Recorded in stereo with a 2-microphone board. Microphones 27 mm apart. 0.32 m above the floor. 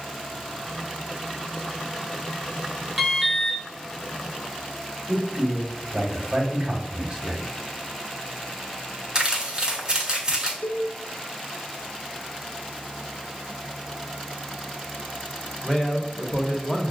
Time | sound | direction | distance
3.0 | an alarm | 10° right (ahead or behind) | 1.0 m
5.1 | a man speaking | 20° right (ahead or behind) | 1.5 m
9.2 | crumpling | 30° right (ahead or behind) | 1.6 m
10.6 | a cowbell | 65° left (ahead or behind) | 0.5 m
15.6 | a man speaking | 25° left (ahead or behind) | 1.0 m